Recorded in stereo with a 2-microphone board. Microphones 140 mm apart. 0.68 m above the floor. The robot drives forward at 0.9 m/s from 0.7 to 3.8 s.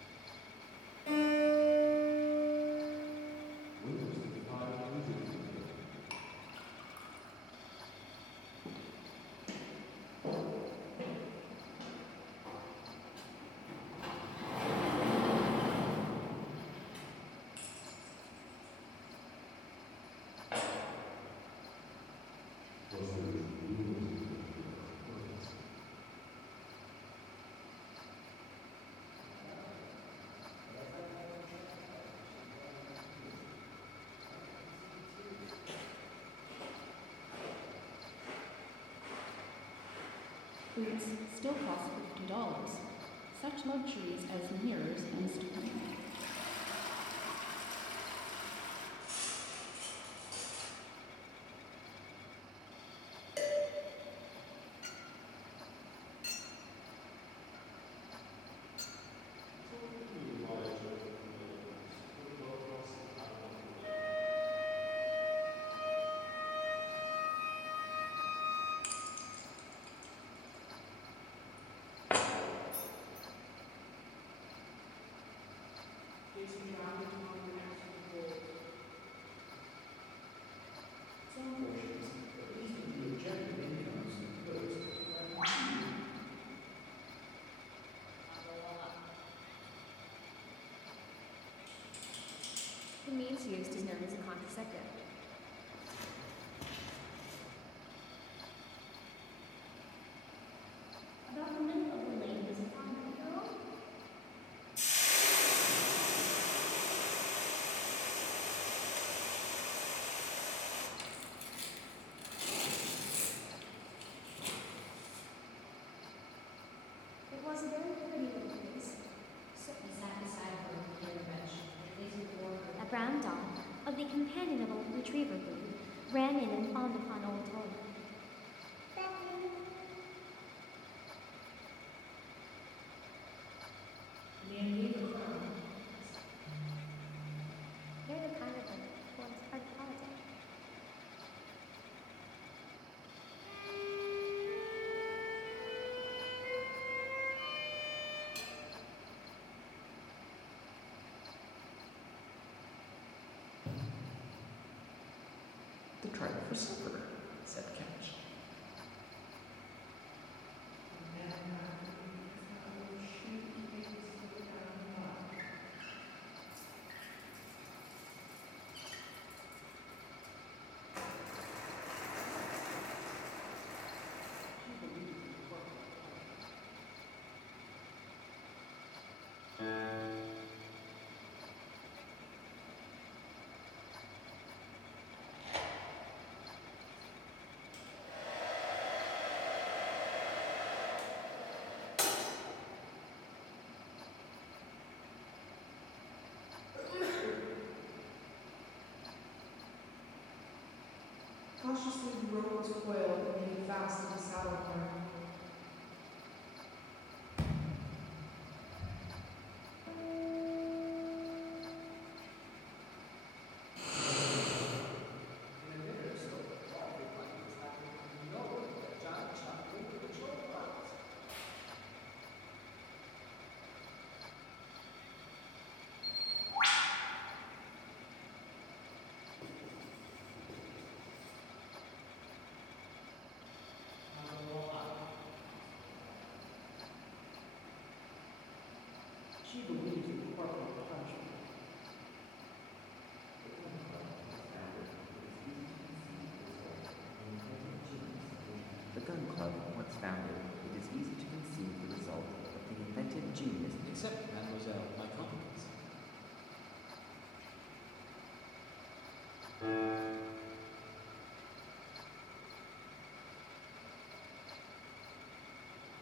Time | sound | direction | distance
1.1 | a guitar | 55° left (ahead or behind) | 2.5 m
3.8 | a man speaking | 45° left (ahead or behind) | 1.2 m
6.1 | a clink | 35° left (ahead or behind) | 0.7 m
8.7 | footsteps | 25° right (ahead or behind) | 0.9 m
12.4 | a sliding door | 5° right (ahead or behind) | 0.7 m
17.6 | keys jangling | 10° right (ahead or behind) | 2.5 m
22.9 | a man speaking | 55° right (ahead or behind) | 1.7 m
29.2 | a man speaking | 50° right (ahead or behind) | 2 m
35.7 | footsteps | 45° left (ahead or behind) | 1.0 m
40.8 | a woman speaking | 35° right (ahead or behind) | 0.6 m
45.5 | a toilet flushing | 60° left (ahead or behind) | 0.8 m
49.0 | cutlery clinking | 25° right (ahead or behind) | 2.5 m
53.4 | dishes clattering | centre (ahead or behind) | 2 m
54.8 | a clink | 65° left (ahead or behind) | 0.5 m
59.6 | a man speaking | 40° right (ahead or behind) | 1.7 m
63.8 | a flute | 65° right (ahead or behind) | 1.2 m
68.8 | keys jangling | 10° left (ahead or behind) | 0.7 m
72.7 | keys jangling | 60° right (ahead or behind) | 2.5 m
76.3 | a woman speaking | 45° left (ahead or behind) | 1.8 m
81.3 | a man speaking | 65° right (ahead or behind) | 2 m
84.8 | a bird | 45° right (ahead or behind) | 1.2 m
88.3 | a man speaking | 45° left (ahead or behind) | 0.8 m
91.7 | typing on a keyboard | 20° left (ahead or behind) | 1.8 m
93.1 | a woman speaking | centre (ahead or behind) | 0.5 m
95.7 | scissors | 50° left (ahead or behind) | 0.8 m
101.3 | a woman speaking | 10° left (ahead or behind) | 1.6 m
103.1 | a child speaking | 20° left (ahead or behind) | 0.6 m
104.8 | frying | 55° left (ahead or behind) | 0.6 m
111.0 | tearing paper | 45° left (ahead or behind) | 1.0 m
117.3 | a woman speaking | 20° right (ahead or behind) | 1.0 m
119.8 | a woman speaking | 10° left (ahead or behind) | 1.6 m
122.8 | a woman speaking | 5° left (ahead or behind) | 0.5 m
129.0 | a child speaking | 70° right (ahead or behind) | 0.9 m
134.4 | a woman speaking | 55° right (ahead or behind) | 2 m
136.3 | a phone buzzing | 45° right (ahead or behind) | 0.5 m
138.1 | a woman speaking | 15° left (ahead or behind) | 0.5 m
143.4 | a violin | 70° right (ahead or behind) | 1.2 m
148.3 | a bell | 45° right (ahead or behind) | 0.8 m
153.7 | breathing | 35° right (ahead or behind) | 0.7 m
156.0 | a woman speaking | 15° left (ahead or behind) | 0.7 m
160.9 | a woman speaking | 70° left (ahead or behind) | 2 m
165.3 | a squeak | 70° right (ahead or behind) | 0.8 m
170.9 | crumpling | 5° right (ahead or behind) | 1.6 m
174.6 | a woman speaking | 10° left (ahead or behind) | 0.7 m
179.6 | a piano | 40° left (ahead or behind) | 1.0 m
185.1 | tearing paper | 45° right (ahead or behind) | 0.7 m
187.7 | a hair dryer | 30° left (ahead or behind) | 1.6 m
192.0 | breaking glass | 5° left (ahead or behind) | 1.9 m
196.7 | a sneeze | 40° left (ahead or behind) | 1.4 m
201.6 | a woman speaking | 25° right (ahead or behind) | 0.9 m
204.4 | a thud | 20° right (ahead or behind) | 0.7 m
209.9 | a guitar | 40° left (ahead or behind) | 1.0 m
213.8 | snoring | 80° right | 1.8 m
215.6 | a man speaking | 25° left (ahead or behind) | 1.5 m
221.3 | a gunshot | 10° left (ahead or behind) | 0.8 m
226.0 | a bird | 35° left (ahead or behind) | 1.2 m
229.4 | writing | 35° left (ahead or behind) | 1.4 m
234.1 | a man speaking | 65° left (ahead or behind) | 2.5 m
239.4 | a woman speaking | 45° left (ahead or behind) | 1.1 m
243.4 | a man speaking | 55° right (ahead or behind) | 1.5 m
248.9 | a man speaking | 5° right (ahead or behind) | 0.7 m
253.9 | a man speaking | 30° left (ahead or behind) | 0.7 m
259.6 | a piano | 30° right (ahead or behind) | 1.6 m